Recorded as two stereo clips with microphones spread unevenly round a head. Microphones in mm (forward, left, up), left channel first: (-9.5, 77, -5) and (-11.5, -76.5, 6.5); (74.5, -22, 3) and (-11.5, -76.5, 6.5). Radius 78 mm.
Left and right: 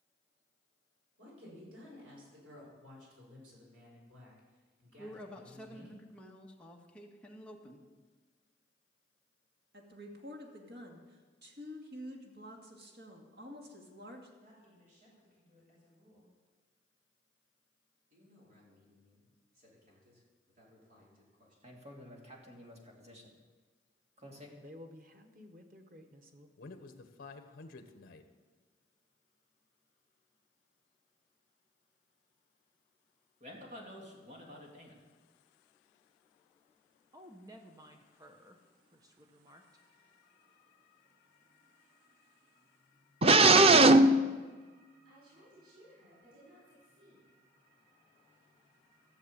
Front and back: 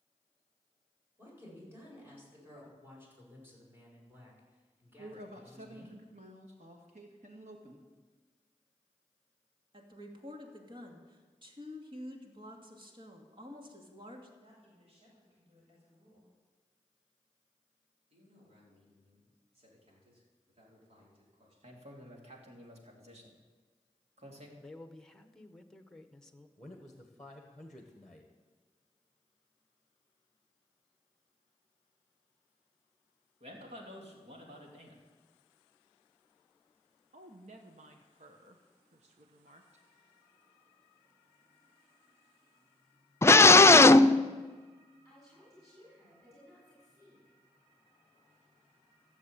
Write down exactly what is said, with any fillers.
What can be done? Asked the girl, who watched the lips of the man in black, and We're gathered about seven hundred miles off Cape Henlopen. At the report of the gun, two huge blocks of stone, almost as large as that even a shepherd can do it as a rule. Do you know where I'm meeting you? Said the Countess, without replying to the question. I informed them of Captain Nemo's proposition. Conseil? They will be happy with their greatness. When it was the five hundredth night. Grandpapa knows one about Elena. Oh, never mind her, Firstwood remarked.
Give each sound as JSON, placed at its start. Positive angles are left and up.
{"t": 1.2, "sound": "a woman speaking", "azimuth_deg": -80, "distance_m": 8.5}
{"t": 2.8, "sound": "a man speaking", "azimuth_deg": -80, "distance_m": 5.5}
{"t": 5.0, "sound": "a man speaking", "azimuth_deg": 175, "distance_m": 1.9}
{"t": 9.7, "sound": "a woman speaking", "azimuth_deg": -110, "distance_m": 2.5}
{"t": 14.4, "sound": "a woman speaking", "azimuth_deg": -130, "distance_m": 6.0}
{"t": 18.1, "sound": "a man speaking", "azimuth_deg": -125, "distance_m": 5.0}
{"t": 21.6, "sound": "a man speaking", "azimuth_deg": -140, "distance_m": 2.5}
{"t": 24.6, "sound": "a man speaking", "azimuth_deg": -50, "distance_m": 1.3}
{"t": 26.6, "sound": "a man speaking", "azimuth_deg": 120, "distance_m": 1.2}
{"t": 33.4, "sound": "a man speaking", "azimuth_deg": -135, "distance_m": 3.0}
{"t": 37.1, "sound": "a woman speaking", "azimuth_deg": -155, "distance_m": 1.0}
{"t": 43.2, "sound": "a scream", "azimuth_deg": -35, "distance_m": 0.7}
{"t": 45.0, "sound": "a woman speaking", "azimuth_deg": -55, "distance_m": 7.0}